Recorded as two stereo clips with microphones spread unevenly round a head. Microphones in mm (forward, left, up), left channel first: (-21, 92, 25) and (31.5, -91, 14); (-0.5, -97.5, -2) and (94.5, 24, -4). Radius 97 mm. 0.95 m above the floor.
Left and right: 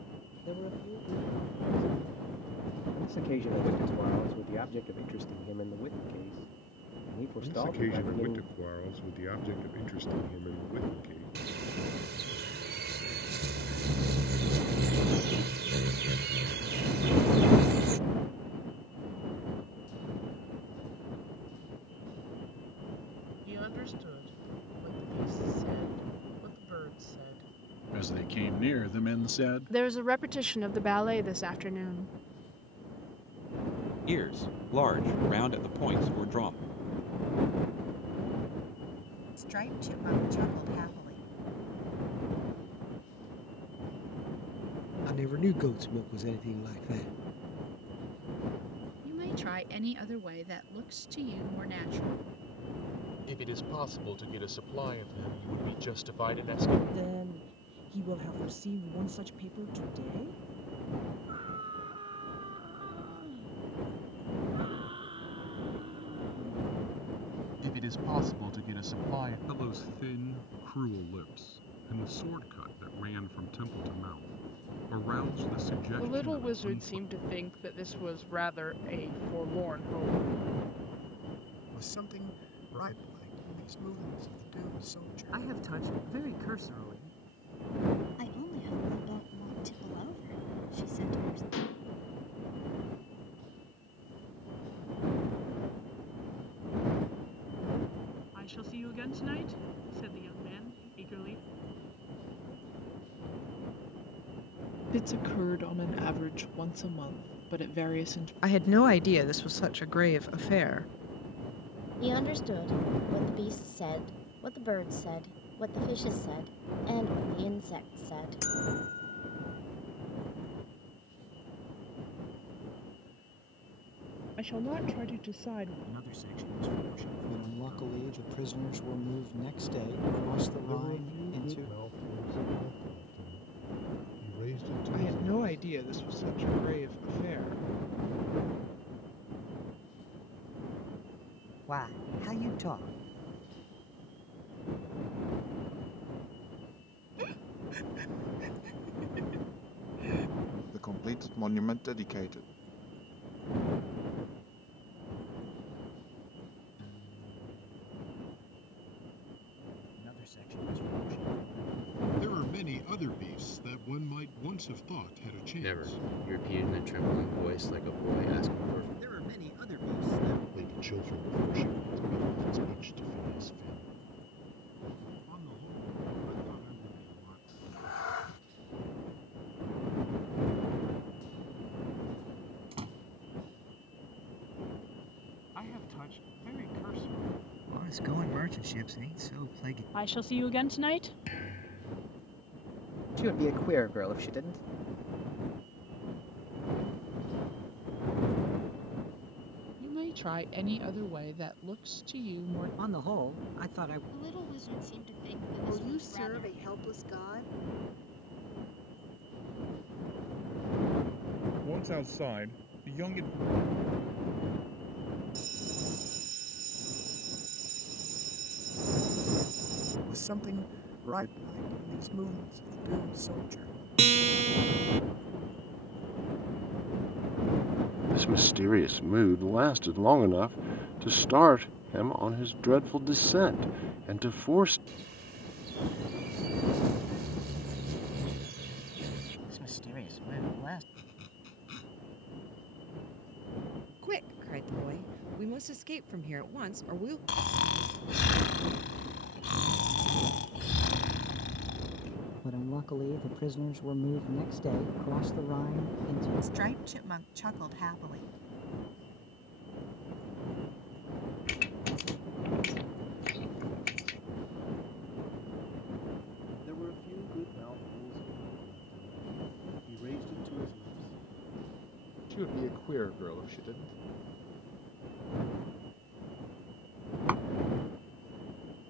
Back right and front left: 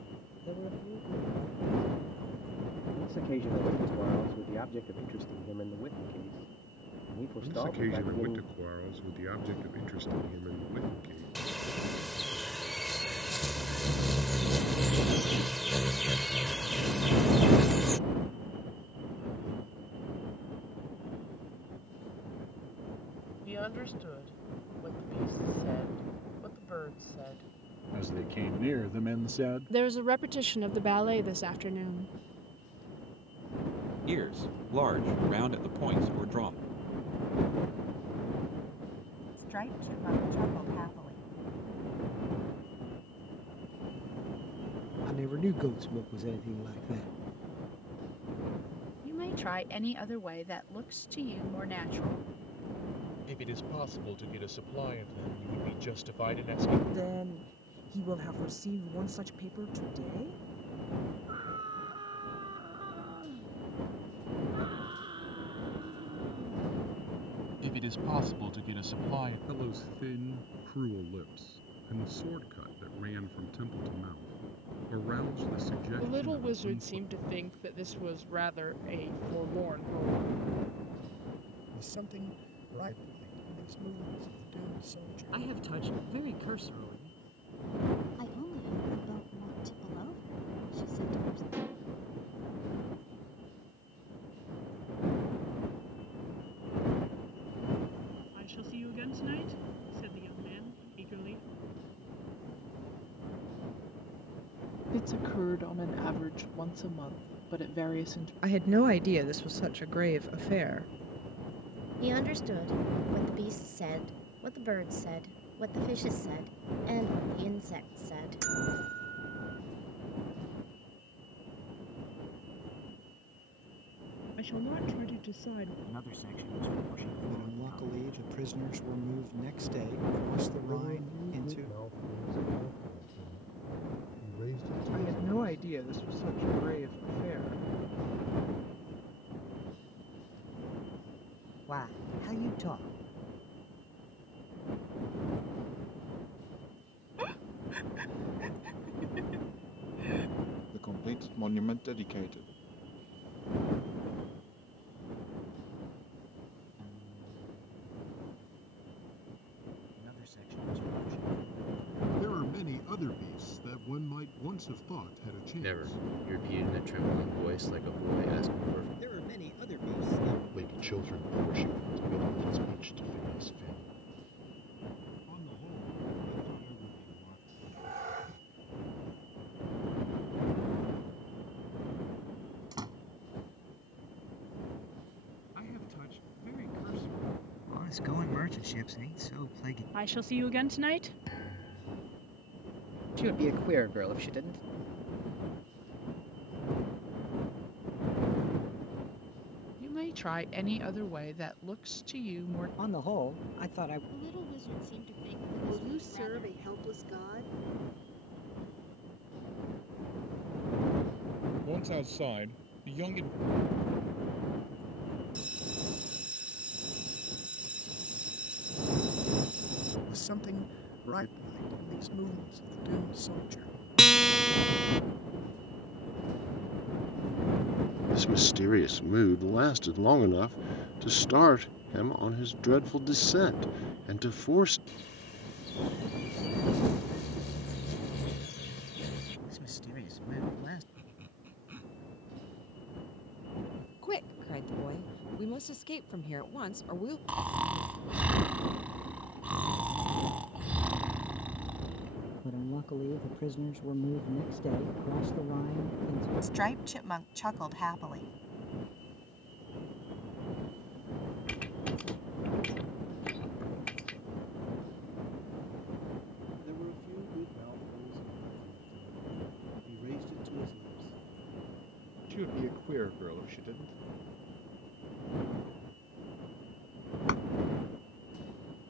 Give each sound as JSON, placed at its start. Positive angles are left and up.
{"t": 0.5, "sound": "a man speaking", "azimuth_deg": 165}
{"t": 3.0, "sound": "a man speaking", "azimuth_deg": 160}
{"t": 7.4, "sound": "a man speaking", "azimuth_deg": 60}
{"t": 11.3, "sound": "a bird", "azimuth_deg": -40}
{"t": 23.4, "sound": "a woman speaking", "azimuth_deg": -50}
{"t": 27.9, "sound": "a man speaking", "azimuth_deg": 130}
{"t": 29.7, "sound": "a woman speaking", "azimuth_deg": 10}
{"t": 34.1, "sound": "a man speaking", "azimuth_deg": 70}
{"t": 39.4, "sound": "a woman speaking", "azimuth_deg": 150}
{"t": 45.1, "sound": "a man speaking", "azimuth_deg": 140}
{"t": 49.0, "sound": "a woman speaking", "azimuth_deg": -50}
{"t": 53.3, "sound": "a man speaking", "azimuth_deg": 170}
{"t": 56.9, "sound": "a woman speaking", "azimuth_deg": -15}
{"t": 61.3, "sound": "a scream", "azimuth_deg": -10}
{"t": 67.6, "sound": "a man speaking", "azimuth_deg": -5}
{"t": 69.5, "sound": "a man speaking", "azimuth_deg": 95}
{"t": 76.0, "sound": "a woman speaking", "azimuth_deg": 20}
{"t": 81.7, "sound": "a man speaking", "azimuth_deg": 105}
{"t": 85.3, "sound": "a man speaking", "azimuth_deg": 0}
{"t": 88.2, "sound": "a woman speaking", "azimuth_deg": 160}
{"t": 91.5, "sound": "dishes clattering", "azimuth_deg": 130}
{"t": 98.3, "sound": "a woman speaking", "azimuth_deg": 15}
{"t": 104.9, "sound": "a woman speaking", "azimuth_deg": 160}
{"t": 108.4, "sound": "a woman speaking", "azimuth_deg": 95}
{"t": 112.0, "sound": "a woman speaking", "azimuth_deg": 40}
{"t": 118.4, "sound": "a buzzer", "azimuth_deg": 50}
{"t": 124.4, "sound": "a woman speaking", "azimuth_deg": -160}
{"t": 125.8, "sound": "a man speaking", "azimuth_deg": -50}
{"t": 127.3, "sound": "a man speaking", "azimuth_deg": 45}
{"t": 130.7, "sound": "a man speaking", "azimuth_deg": 160}
{"t": 134.9, "sound": "a woman speaking", "azimuth_deg": 155}
{"t": 141.7, "sound": "a man speaking", "azimuth_deg": 175}
{"t": 147.2, "sound": "a giggle", "azimuth_deg": -30}
{"t": 150.7, "sound": "a man speaking", "azimuth_deg": 175}
{"t": 156.8, "sound": "a piano", "azimuth_deg": 135}
{"t": 160.0, "sound": "a man speaking", "azimuth_deg": 65}
{"t": 162.2, "sound": "a man speaking", "azimuth_deg": 160}
{"t": 165.6, "sound": "a man speaking", "azimuth_deg": 70}
{"t": 169.0, "sound": "a man speaking", "azimuth_deg": -85}
{"t": 170.5, "sound": "a man speaking", "azimuth_deg": -30}
{"t": 175.3, "sound": "a man speaking", "azimuth_deg": -90}
{"t": 177.5, "sound": "a cat meowing", "azimuth_deg": 105}
{"t": 182.7, "sound": "a door slam", "azimuth_deg": -10}
{"t": 185.6, "sound": "a man speaking", "azimuth_deg": -170}
{"t": 187.7, "sound": "a man speaking", "azimuth_deg": -120}
{"t": 189.9, "sound": "a woman speaking", "azimuth_deg": 45}
{"t": 191.3, "sound": "a thud", "azimuth_deg": 160}
{"t": 193.2, "sound": "a man speaking", "azimuth_deg": 30}
{"t": 199.8, "sound": "a woman speaking", "azimuth_deg": -45}
{"t": 202.8, "sound": "a man speaking", "azimuth_deg": -90}
{"t": 204.1, "sound": "a woman speaking", "azimuth_deg": 170}
{"t": 205.7, "sound": "a woman speaking", "azimuth_deg": 90}
{"t": 211.6, "sound": "a man speaking", "azimuth_deg": 5}
{"t": 215.3, "sound": "a bell", "azimuth_deg": -30}
{"t": 220.1, "sound": "a man speaking", "azimuth_deg": -150}
{"t": 224.0, "sound": "a guitar", "azimuth_deg": -35}
{"t": 228.1, "sound": "a man speaking", "azimuth_deg": -155}
{"t": 234.9, "sound": "a bird", "azimuth_deg": -120}
{"t": 239.5, "sound": "a man speaking", "azimuth_deg": -170}
{"t": 240.9, "sound": "a zipper", "azimuth_deg": 135}
{"t": 244.0, "sound": "a woman speaking", "azimuth_deg": -85}
{"t": 247.3, "sound": "snoring", "azimuth_deg": 135}
{"t": 252.4, "sound": "a man speaking", "azimuth_deg": 175}
{"t": 256.4, "sound": "a woman speaking", "azimuth_deg": -40}
{"t": 261.4, "sound": "a pop", "azimuth_deg": 150}
{"t": 266.6, "sound": "a man speaking", "azimuth_deg": 25}
{"t": 272.3, "sound": "a man speaking", "azimuth_deg": 40}
{"t": 277.3, "sound": "a clap", "azimuth_deg": -155}